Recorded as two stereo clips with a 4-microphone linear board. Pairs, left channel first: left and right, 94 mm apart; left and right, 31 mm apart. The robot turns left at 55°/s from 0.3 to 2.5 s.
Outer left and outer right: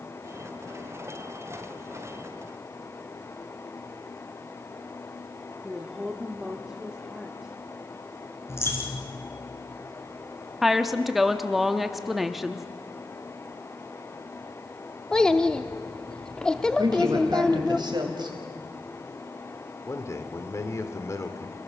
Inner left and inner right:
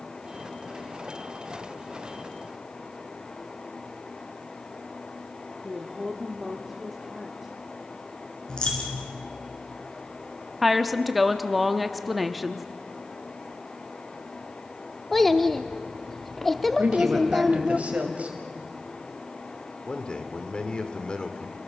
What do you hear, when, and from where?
5.6 s a woman speaking: 5° right (ahead or behind), 1.2 m
8.5 s a dropped coin: 30° left (ahead or behind), 4 m
10.6 s a woman speaking: centre (ahead or behind), 0.8 m
15.1 s a child speaking: 10° left (ahead or behind), 0.8 m
16.8 s a woman speaking: 55° right (ahead or behind), 3.5 m
19.9 s a man speaking: 35° left (ahead or behind), 1.9 m